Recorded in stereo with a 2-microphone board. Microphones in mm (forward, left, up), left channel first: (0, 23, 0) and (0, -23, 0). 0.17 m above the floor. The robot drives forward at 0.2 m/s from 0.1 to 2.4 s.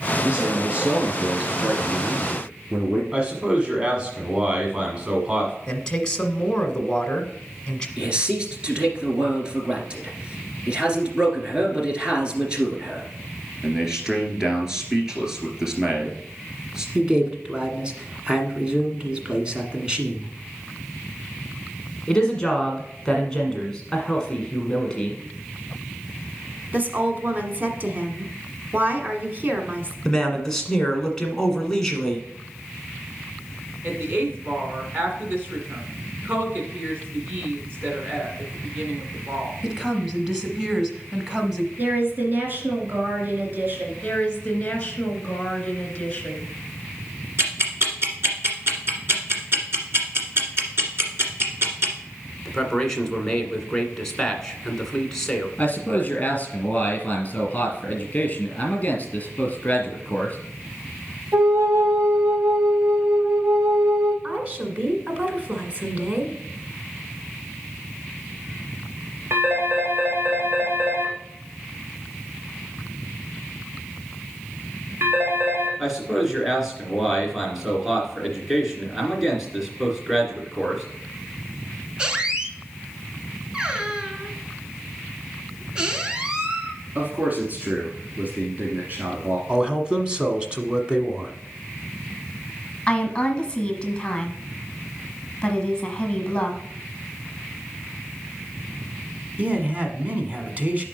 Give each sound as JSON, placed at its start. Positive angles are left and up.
{"t": 0.2, "sound": "a man speaking", "side_deg": -30, "distance_m": 1.3}
{"t": 3.1, "sound": "a man speaking", "side_deg": -20, "distance_m": 1.4}
{"t": 5.7, "sound": "a man speaking", "side_deg": 15, "distance_m": 1.2}
{"t": 8.0, "sound": "a man speaking", "side_deg": -25, "distance_m": 2.0}
{"t": 13.6, "sound": "a man speaking", "side_deg": -15, "distance_m": 2.5}
{"t": 16.9, "sound": "a man speaking", "side_deg": -20, "distance_m": 1.6}
{"t": 22.1, "sound": "a woman speaking", "side_deg": 15, "distance_m": 1.3}
{"t": 26.7, "sound": "a woman speaking", "side_deg": -40, "distance_m": 1.3}
{"t": 30.1, "sound": "a man speaking", "side_deg": 10, "distance_m": 1.6}
{"t": 33.8, "sound": "a woman speaking", "side_deg": -45, "distance_m": 2.5}
{"t": 39.6, "sound": "a woman speaking", "side_deg": -15, "distance_m": 1.4}
{"t": 41.8, "sound": "a woman speaking", "side_deg": -40, "distance_m": 3.0}
{"t": 44.0, "sound": "a woman speaking", "side_deg": 25, "distance_m": 2.0}
{"t": 47.4, "sound": "ticking", "side_deg": -60, "distance_m": 1.8}
{"t": 52.5, "sound": "a man speaking", "side_deg": 5, "distance_m": 1.6}
{"t": 55.6, "sound": "a man speaking", "side_deg": 30, "distance_m": 2.0}
{"t": 61.3, "sound": "a flute", "side_deg": -50, "distance_m": 3.5}
{"t": 64.2, "sound": "a woman speaking", "side_deg": -35, "distance_m": 1.4}
{"t": 69.3, "sound": "a phone ringing", "side_deg": -55, "distance_m": 2.5}
{"t": 75.8, "sound": "a man speaking", "side_deg": -5, "distance_m": 3.0}
{"t": 82.0, "sound": "a squeak", "side_deg": -20, "distance_m": 1.0}
{"t": 87.0, "sound": "a man speaking", "side_deg": -35, "distance_m": 1.6}
{"t": 89.5, "sound": "a man speaking", "side_deg": -20, "distance_m": 1.1}
{"t": 92.9, "sound": "a woman speaking", "side_deg": 20, "distance_m": 1.3}
{"t": 99.4, "sound": "a man speaking", "side_deg": -35, "distance_m": 1.2}